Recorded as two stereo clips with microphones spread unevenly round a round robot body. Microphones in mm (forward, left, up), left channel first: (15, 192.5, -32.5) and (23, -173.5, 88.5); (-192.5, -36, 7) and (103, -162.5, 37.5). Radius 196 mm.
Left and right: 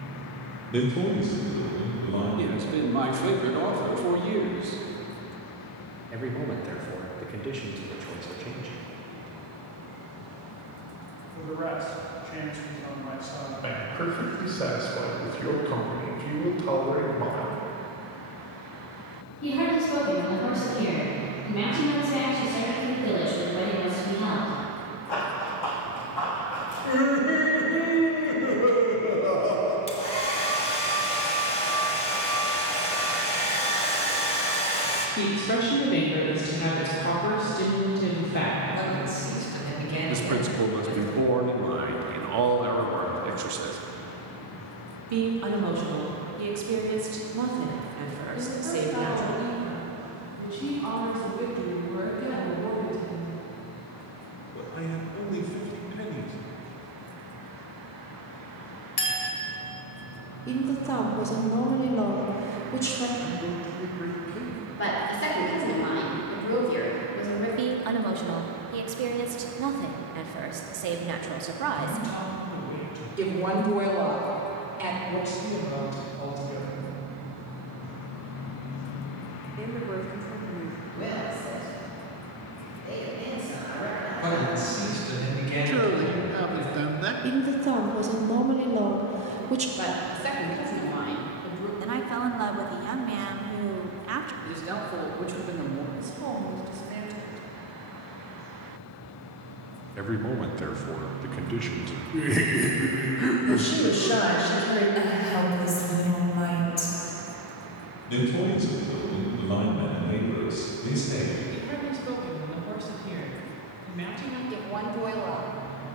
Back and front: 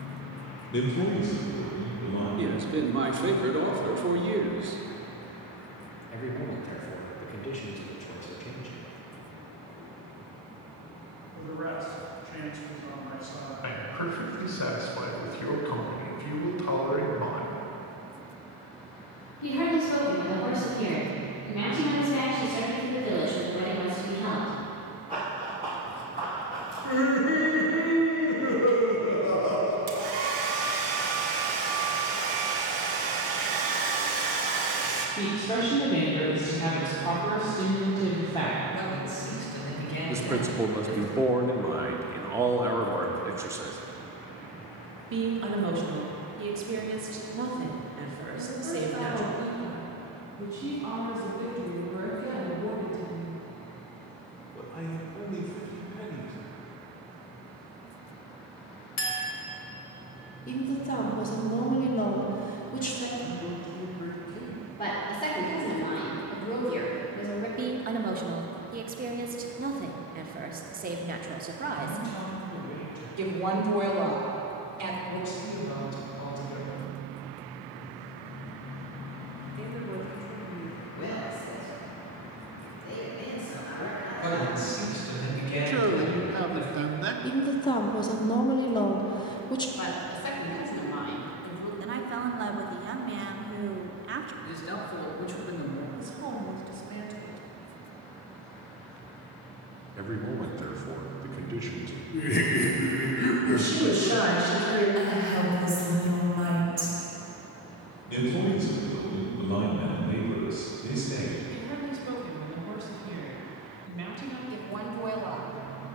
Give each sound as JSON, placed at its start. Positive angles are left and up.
{"t": 0.7, "sound": "a man speaking", "azimuth_deg": 155, "distance_m": 0.8}
{"t": 2.4, "sound": "a man speaking", "azimuth_deg": -75, "distance_m": 1.3}
{"t": 6.1, "sound": "a man speaking", "azimuth_deg": 140, "distance_m": 0.9}
{"t": 11.3, "sound": "a man speaking", "azimuth_deg": 100, "distance_m": 2.5}
{"t": 13.6, "sound": "a man speaking", "azimuth_deg": 155, "distance_m": 2.5}
{"t": 19.4, "sound": "a woman speaking", "azimuth_deg": 130, "distance_m": 3.0}
{"t": 25.1, "sound": "running footsteps", "azimuth_deg": 70, "distance_m": 2.0}
{"t": 26.8, "sound": "laughter", "azimuth_deg": 105, "distance_m": 1.8}
{"t": 29.9, "sound": "a hair dryer", "azimuth_deg": 15, "distance_m": 0.9}
{"t": 35.2, "sound": "a woman speaking", "azimuth_deg": 85, "distance_m": 1.1}
{"t": 38.7, "sound": "a man speaking", "azimuth_deg": 105, "distance_m": 2.5}
{"t": 40.1, "sound": "a man speaking", "azimuth_deg": -105, "distance_m": 0.9}
{"t": 45.1, "sound": "a woman speaking", "azimuth_deg": -45, "distance_m": 1.3}
{"t": 48.3, "sound": "a woman speaking", "azimuth_deg": 75, "distance_m": 3.5}
{"t": 54.5, "sound": "a man speaking", "azimuth_deg": 75, "distance_m": 1.1}
{"t": 59.0, "sound": "a clink", "azimuth_deg": 115, "distance_m": 1.5}
{"t": 60.5, "sound": "a woman speaking", "azimuth_deg": 130, "distance_m": 1.2}
{"t": 63.2, "sound": "a man speaking", "azimuth_deg": 115, "distance_m": 0.9}
{"t": 64.8, "sound": "a woman speaking", "azimuth_deg": 90, "distance_m": 1.7}
{"t": 67.6, "sound": "a woman speaking", "azimuth_deg": -75, "distance_m": 0.9}
{"t": 71.8, "sound": "a man speaking", "azimuth_deg": 100, "distance_m": 1.5}
{"t": 73.2, "sound": "a woman speaking", "azimuth_deg": 10, "distance_m": 1.8}
{"t": 75.1, "sound": "a man speaking", "azimuth_deg": 150, "distance_m": 1.5}
{"t": 79.6, "sound": "a woman speaking", "azimuth_deg": 35, "distance_m": 0.7}
{"t": 80.9, "sound": "a man speaking", "azimuth_deg": 145, "distance_m": 1.9}
{"t": 84.2, "sound": "a man speaking", "azimuth_deg": 130, "distance_m": 3.0}
{"t": 85.7, "sound": "a man speaking", "azimuth_deg": -25, "distance_m": 0.7}
{"t": 87.2, "sound": "a woman speaking", "azimuth_deg": 175, "distance_m": 0.6}
{"t": 89.8, "sound": "a woman speaking", "azimuth_deg": 140, "distance_m": 1.6}
{"t": 91.8, "sound": "a woman speaking", "azimuth_deg": -40, "distance_m": 0.7}
{"t": 94.4, "sound": "a man speaking", "azimuth_deg": 165, "distance_m": 1.3}
{"t": 96.0, "sound": "a woman speaking", "azimuth_deg": -55, "distance_m": 1.7}
{"t": 100.0, "sound": "a man speaking", "azimuth_deg": 55, "distance_m": 0.9}
{"t": 102.1, "sound": "laughter", "azimuth_deg": 150, "distance_m": 0.8}
{"t": 103.5, "sound": "a woman speaking", "azimuth_deg": 25, "distance_m": 2.0}
{"t": 105.0, "sound": "a woman speaking", "azimuth_deg": 35, "distance_m": 2.0}
{"t": 108.1, "sound": "a man speaking", "azimuth_deg": 90, "distance_m": 2.5}
{"t": 111.5, "sound": "a woman speaking", "azimuth_deg": -20, "distance_m": 1.6}
{"t": 114.5, "sound": "a woman speaking", "azimuth_deg": 10, "distance_m": 1.9}